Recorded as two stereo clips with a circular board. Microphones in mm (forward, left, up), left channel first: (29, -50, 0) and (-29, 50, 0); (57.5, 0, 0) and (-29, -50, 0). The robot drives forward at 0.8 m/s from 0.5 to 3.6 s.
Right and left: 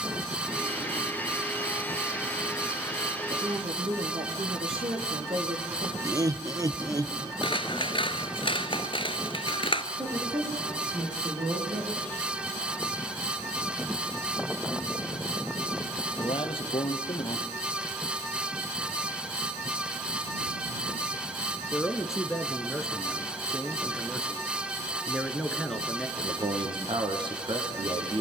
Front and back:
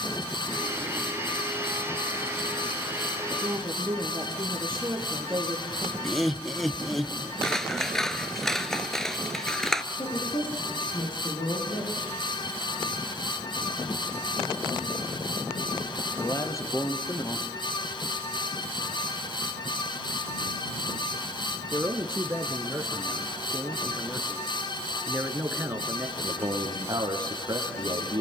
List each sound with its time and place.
3.3 s a woman speaking: 140° left, 4 m; by 5.9 s 145° left, 4 m
6.0 s laughter: 120° left, 1.2 m
7.4 s scissors: 55° right, 1.0 m
10.0 s a woman speaking: 65° left, 6.5 m
16.2 s a man speaking: 25° right, 3 m
21.7 s a man speaking: 150° right, 1.5 m
26.2 s a man speaking: 165° left, 4 m